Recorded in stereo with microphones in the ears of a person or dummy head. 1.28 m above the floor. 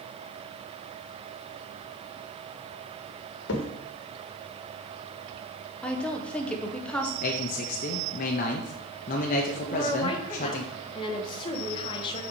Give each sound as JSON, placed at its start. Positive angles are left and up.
{"t": 3.5, "sound": "a crack", "side_deg": 80, "distance_m": 1.2}
{"t": 5.8, "sound": "a woman speaking", "side_deg": 5, "distance_m": 0.9}
{"t": 7.2, "sound": "a man speaking", "side_deg": 40, "distance_m": 0.7}
{"t": 9.6, "sound": "a woman speaking", "side_deg": 30, "distance_m": 1.0}